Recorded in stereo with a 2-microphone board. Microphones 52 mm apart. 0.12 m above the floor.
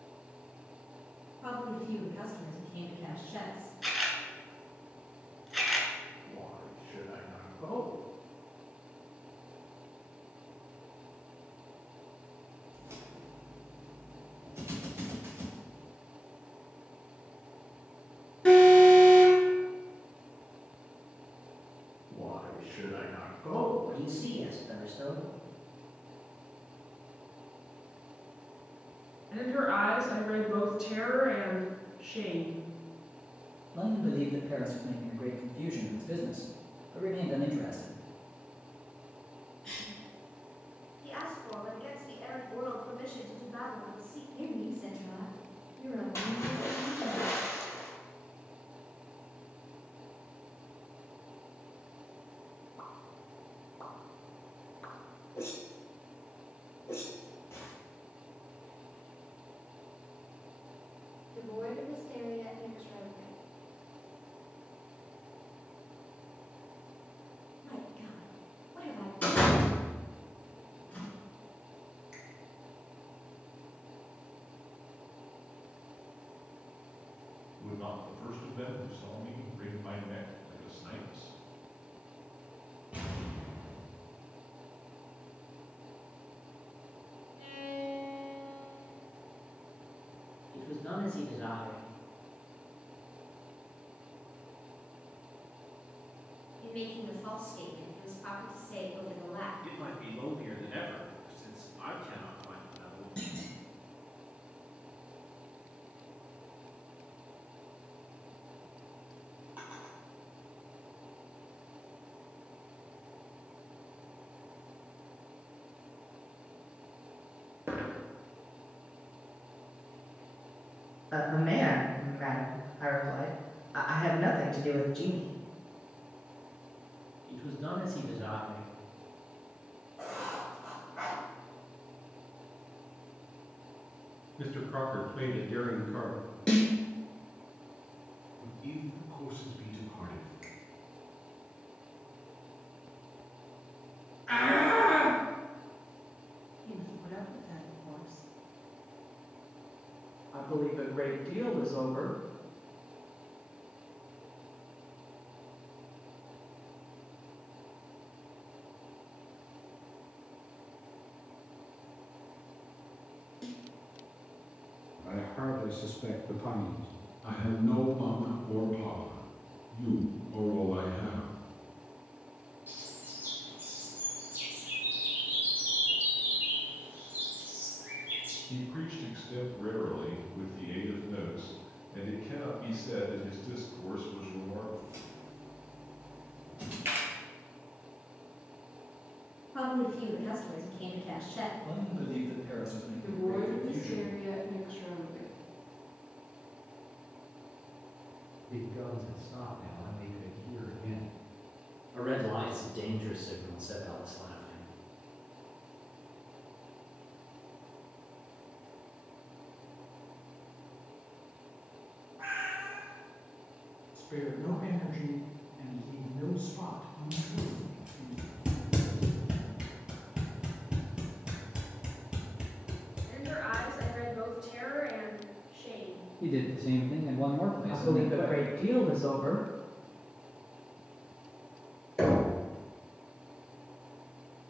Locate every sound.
1.4 s a woman speaking: 30° right (ahead or behind), 2.0 m
3.8 s a camera shutter: centre (ahead or behind), 0.6 m
6.3 s a man speaking: 35° right (ahead or behind), 1.6 m
12.7 s footsteps: 60° right (ahead or behind), 0.9 m; by 15.9 s 40° right (ahead or behind), 1.5 m
18.4 s an alarm: 15° left (ahead or behind), 1.1 m
22.1 s a man speaking: centre (ahead or behind), 1.5 m
23.8 s a man speaking: 40° right (ahead or behind), 1.7 m
29.3 s a woman speaking: 10° right (ahead or behind), 1.1 m
33.7 s a man speaking: 25° right (ahead or behind), 1.5 m
39.6 s a cough: 10° left (ahead or behind), 1.5 m
41.0 s a woman speaking: 20° left (ahead or behind), 1.2 m
44.3 s a woman speaking: 15° right (ahead or behind), 1.6 m
46.1 s a splash: 75° left (ahead or behind), 1.0 m
52.8 s a pop: 25° left (ahead or behind), 0.6 m
55.4 s a whoosh: 65° left (ahead or behind), 0.9 m
61.3 s a woman speaking: 20° right (ahead or behind), 1.6 m
67.6 s a woman speaking: 20° left (ahead or behind), 1.3 m
69.2 s a door slam: 30° left (ahead or behind), 1.4 m
72.1 s a finger snap: 15° right (ahead or behind), 1.8 m
77.6 s a man speaking: 15° right (ahead or behind), 1.6 m
82.9 s an explosion: 30° right (ahead or behind), 0.9 m
87.4 s a violin: 80° right, 1.8 m
90.5 s a man speaking: 25° left (ahead or behind), 1.4 m
96.6 s a woman speaking: 25° left (ahead or behind), 1.2 m
99.6 s a man speaking: 10° right (ahead or behind), 1.5 m
103.2 s a clunk: 20° left (ahead or behind), 1.2 m
109.6 s a drawer: 30° right (ahead or behind), 1.5 m
117.7 s a dropped coin: 55° right (ahead or behind), 0.7 m
121.1 s a man speaking: 10° left (ahead or behind), 1.5 m
127.3 s a man speaking: 5° right (ahead or behind), 1.2 m
130.0 s writing: centre (ahead or behind), 1.5 m
134.4 s a man speaking: 20° left (ahead or behind), 1.2 m
136.5 s a snare drum: 20° left (ahead or behind), 1.0 m
138.4 s a man speaking: 35° left (ahead or behind), 1.6 m
140.4 s a finger snap: 20° right (ahead or behind), 1.9 m
144.3 s a shout: 20° left (ahead or behind), 1.7 m
146.7 s a woman speaking: 20° left (ahead or behind), 1.2 m
150.3 s a woman speaking: 20° left (ahead or behind), 1.3 m
163.4 s a snare drum: 5° left (ahead or behind), 0.6 m
165.0 s a man speaking: 20° left (ahead or behind), 1.8 m
167.2 s a man speaking: 35° left (ahead or behind), 2.0 m
172.7 s a bird: 40° right (ahead or behind), 1.3 m
178.5 s a man speaking: 10° left (ahead or behind), 1.7 m
184.8 s footsteps: 90° right, 1.1 m; by 186.8 s 30° right (ahead or behind), 1.5 m
186.8 s a camera shutter: 50° right (ahead or behind), 1.0 m
189.5 s a woman speaking: 10° left (ahead or behind), 1.2 m
191.6 s a man speaking: 10° right (ahead or behind), 1.5 m
193.0 s a woman speaking: 20° left (ahead or behind), 1.5 m
198.5 s a man speaking: 25° right (ahead or behind), 1.8 m
201.9 s a man speaking: 25° right (ahead or behind), 1.4 m
212.2 s a cat meowing: 45° right (ahead or behind), 0.8 m
213.9 s a woman speaking: 30° left (ahead or behind), 1.3 m
217.1 s tape being pulled: 20° right (ahead or behind), 0.9 m
223.1 s a woman speaking: 10° right (ahead or behind), 1.9 m
226.2 s a man speaking: 15° left (ahead or behind), 1.7 m
227.7 s a woman speaking: 30° left (ahead or behind), 1.6 m
232.0 s knocking: 10° left (ahead or behind), 1.3 m